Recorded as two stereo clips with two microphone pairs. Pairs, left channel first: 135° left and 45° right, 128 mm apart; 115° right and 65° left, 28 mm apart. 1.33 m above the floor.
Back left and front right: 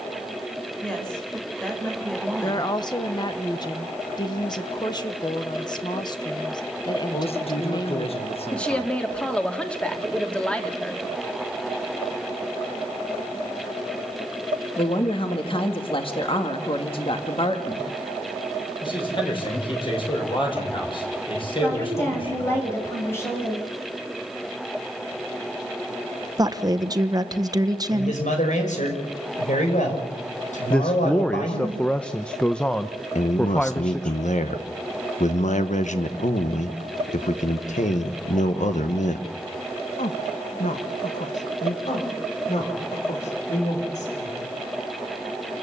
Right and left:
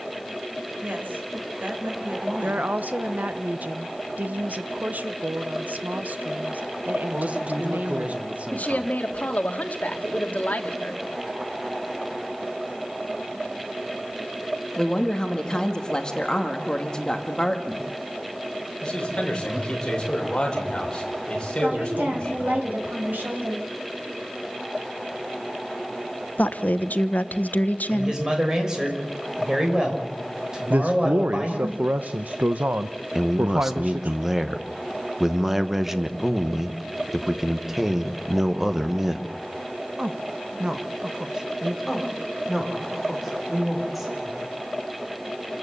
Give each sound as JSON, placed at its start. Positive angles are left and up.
{"t": 0.8, "sound": "a woman speaking", "azimuth_deg": 55, "distance_m": 5.0}
{"t": 2.4, "sound": "a woman speaking", "azimuth_deg": 80, "distance_m": 1.2}
{"t": 7.1, "sound": "a man speaking", "azimuth_deg": 100, "distance_m": 1.6}
{"t": 8.5, "sound": "a woman speaking", "azimuth_deg": -140, "distance_m": 2.0}
{"t": 14.8, "sound": "a woman speaking", "azimuth_deg": 180, "distance_m": 1.9}
{"t": 18.8, "sound": "a man speaking", "azimuth_deg": 180, "distance_m": 6.0}
{"t": 21.6, "sound": "a woman speaking", "azimuth_deg": 65, "distance_m": 7.0}
{"t": 26.4, "sound": "a woman speaking", "azimuth_deg": -100, "distance_m": 1.1}
{"t": 27.9, "sound": "a man speaking", "azimuth_deg": 130, "distance_m": 5.5}
{"t": 30.7, "sound": "a man speaking", "azimuth_deg": 55, "distance_m": 0.7}
{"t": 33.1, "sound": "a man speaking", "azimuth_deg": 145, "distance_m": 1.2}
{"t": 40.0, "sound": "a woman speaking", "azimuth_deg": 130, "distance_m": 1.7}
{"t": 41.9, "sound": "a woman speaking", "azimuth_deg": 150, "distance_m": 4.5}